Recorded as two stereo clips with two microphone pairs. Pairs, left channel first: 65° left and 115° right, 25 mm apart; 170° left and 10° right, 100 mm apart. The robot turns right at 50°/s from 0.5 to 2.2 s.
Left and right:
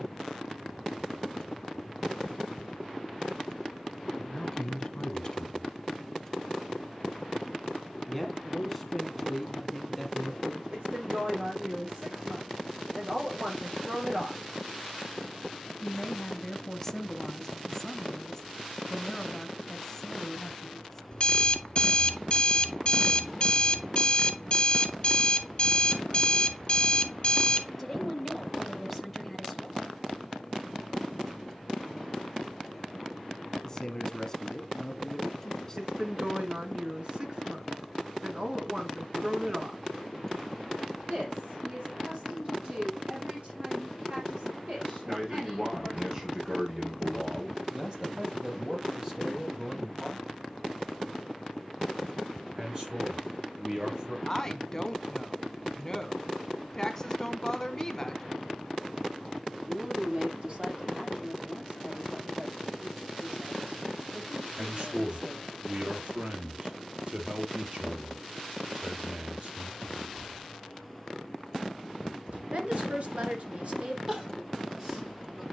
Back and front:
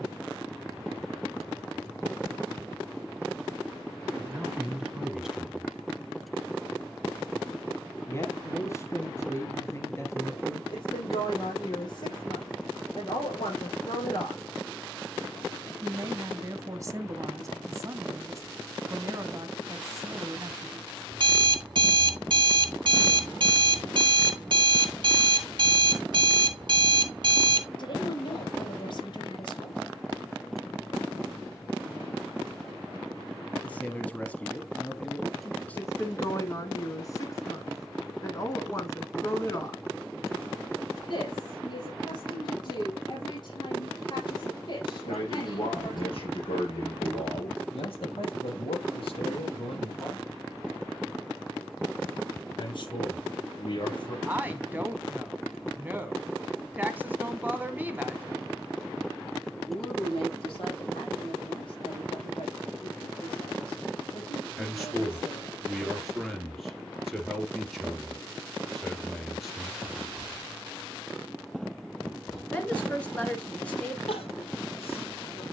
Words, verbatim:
Yeah, age twenty-three, I think definitely. It's been going on nearly six months, and all at once has thrown it off. He may have therefore symbolized, in some ways, the Merodach as slow refuge. Did anyone know if the Gator Center had a smoke? The sailors rescued it out of the ocean. It's been going on nearly six months, and all at once has thrown it off. This he is accustomed to do every time he catches a fish. Neither do I, answered the guardian of the law. That's the part that worked to stay in Gordon Park. Henceforth, we are friends. I don't know. No. Taxes don't bother me much. Lulu makes decisive action against anybody that Henceforth, we are friends to help each other, said Manston. Bender's first letter to me stated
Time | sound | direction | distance
4.2 | a man speaking | 70° left | 1.4 m
8.1 | a man speaking | 145° left | 1.9 m
10.7 | a woman speaking | 145° right | 6 m
15.8 | a woman speaking | 5° left | 1.1 m
21.1 | an alarm clock | 20° left | 0.8 m
27.8 | a woman speaking | 150° left | 3 m
33.6 | a man speaking | 110° left | 1.1 m
35.8 | a woman speaking | 145° right | 2 m
41.1 | a woman speaking | 150° right | 3.5 m
45.0 | a man speaking | 165° right | 6 m
47.7 | a man speaking | 170° right | 5 m
52.6 | a man speaking | 165° right | 3.5 m
54.3 | a woman speaking | 30° left | 1.1 m
59.6 | a woman speaking | 160° right | 7.5 m
64.6 | a man speaking | 95° right | 2.5 m
69.8 | a cupboard door | 100° right | 3 m
72.5 | a woman speaking | 115° right | 2.5 m
74.1 | crying | 175° left | 5 m